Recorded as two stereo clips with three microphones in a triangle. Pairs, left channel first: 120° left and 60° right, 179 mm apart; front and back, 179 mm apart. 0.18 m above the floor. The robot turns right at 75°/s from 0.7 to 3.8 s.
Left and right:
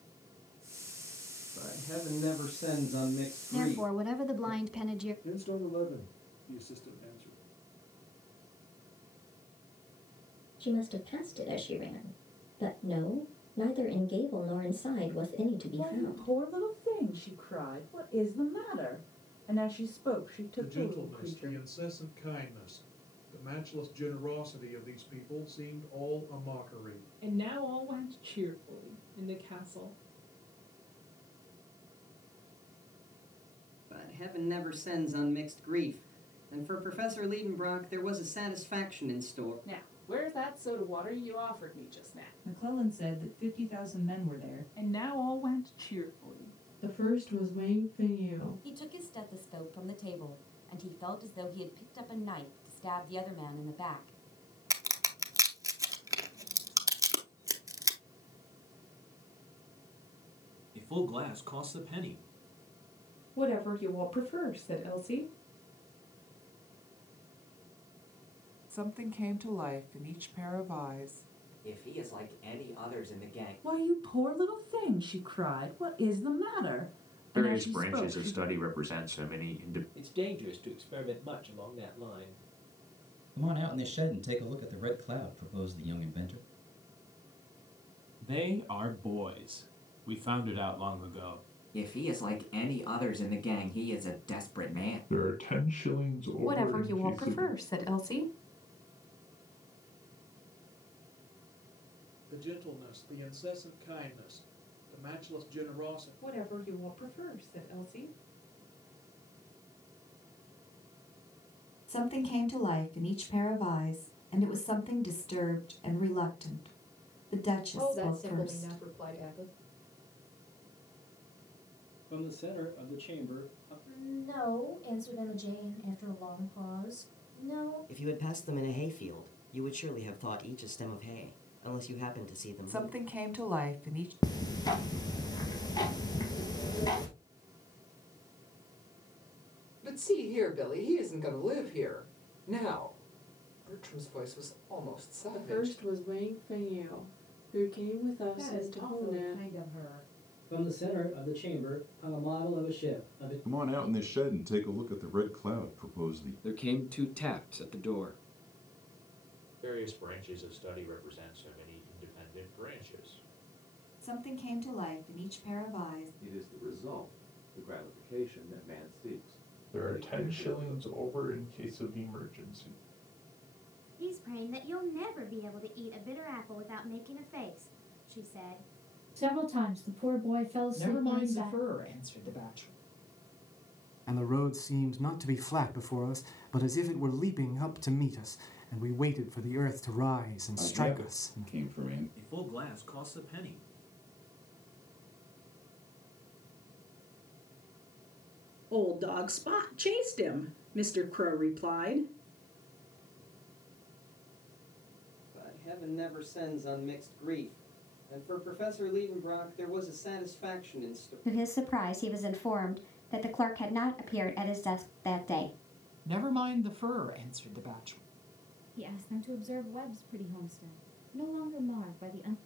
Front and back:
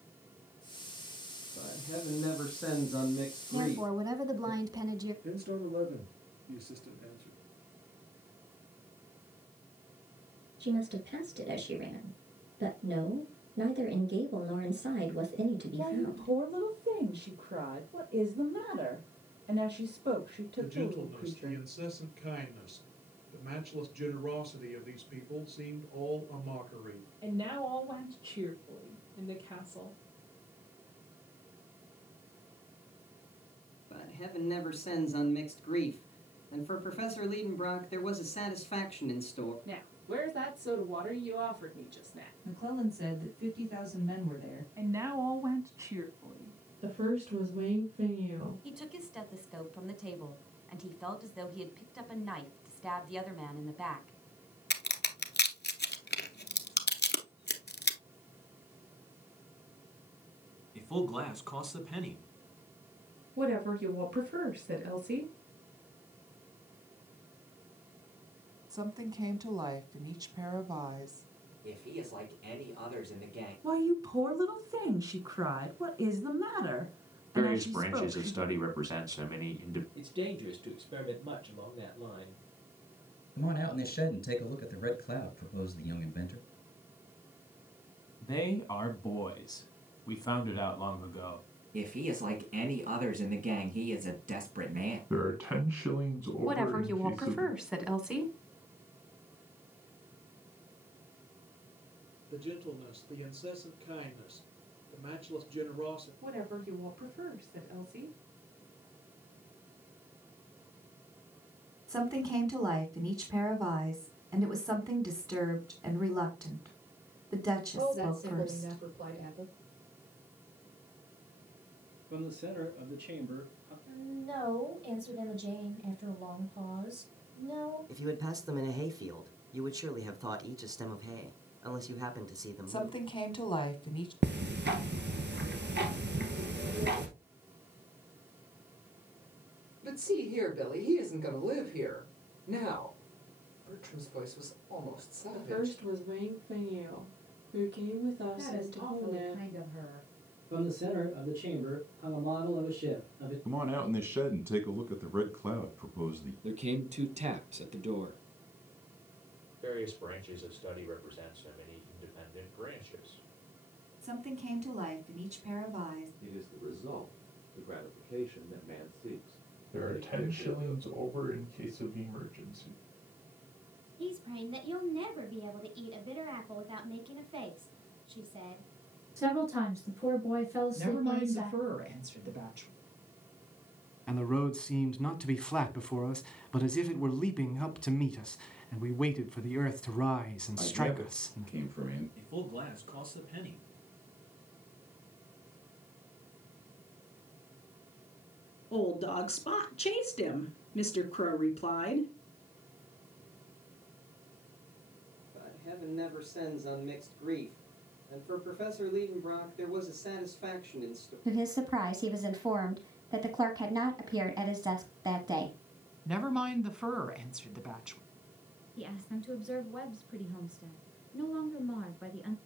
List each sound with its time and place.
1.6 s a man speaking: 10° left, 2.0 m; by 4.5 s 175° left, 2.0 m
3.5 s a woman speaking: 160° right, 1.0 m; by 5.1 s 140° right, 1.0 m
5.2 s a man speaking: 170° left, 3.5 m
10.6 s a woman speaking: straight behind, 4 m
15.8 s a woman speaking: 170° right, 6 m
20.6 s a man speaking: 170° right, 4 m
27.2 s a woman speaking: 120° right, 4.5 m
33.9 s a man speaking: 40° right, 2 m
39.6 s a woman speaking: 170° right, 6 m
42.4 s a woman speaking: 165° left, 5.5 m
44.8 s a woman speaking: 140° left, 1.0 m
46.8 s a woman speaking: 140° left, 2.5 m
48.6 s a woman speaking: 100° left, 1.5 m
54.7 s a crack: 15° left, 0.7 m
60.8 s a man speaking: 90° right, 1.8 m
63.4 s a woman speaking: 175° left, 3 m
68.7 s a woman speaking: 130° right, 1.3 m
71.6 s a man speaking: 160° right, 6 m
73.6 s a woman speaking: 115° right, 1.9 m
77.3 s a man speaking: 120° right, 1.9 m
80.0 s a man speaking: 120° right, 4 m
83.4 s a man speaking: 15° right, 2.5 m
88.2 s a man speaking: 45° right, 1.2 m
91.7 s a man speaking: straight behind, 1.8 m
95.1 s a man speaking: 115° left, 1.9 m
96.5 s a woman speaking: 100° left, 1.5 m
102.3 s a man speaking: 125° right, 3.5 m
106.2 s a woman speaking: 160° left, 4 m
111.9 s a woman speaking: 130° left, 1.7 m
117.8 s a woman speaking: 155° right, 6 m
122.1 s a man speaking: 175° left, 3.5 m
123.8 s a woman speaking: 170° right, 7 m
127.9 s a man speaking: 120° left, 1.4 m
132.7 s a woman speaking: 10° left, 1.4 m
134.2 s ticking: 175° right, 1.5 m
139.8 s a woman speaking: 150° right, 5.5 m
145.3 s a woman speaking: 175° right, 6 m
148.4 s a woman speaking: 175° left, 3 m
150.5 s a man speaking: 155° left, 3 m
153.4 s a man speaking: 115° right, 1.1 m
156.4 s a man speaking: 160° right, 1.5 m
159.6 s a man speaking: 115° right, 5 m
164.0 s a woman speaking: 155° left, 2 m
166.2 s a man speaking: 140° right, 4 m
169.7 s a man speaking: 155° right, 6 m
174.0 s a woman speaking: 130° right, 2 m
179.2 s a woman speaking: 105° right, 3 m
180.8 s a woman speaking: straight behind, 4 m
184.1 s a man speaking: 75° left, 1.1 m
190.6 s a man speaking: 105° right, 3 m
192.2 s a man speaking: 165° right, 2.5 m
198.7 s a woman speaking: 45° right, 2 m
205.3 s a man speaking: 165° left, 5 m
211.2 s a woman speaking: 165° left, 1.3 m
216.1 s a woman speaking: 95° right, 1.4 m
218.8 s a woman speaking: 95° right, 2.5 m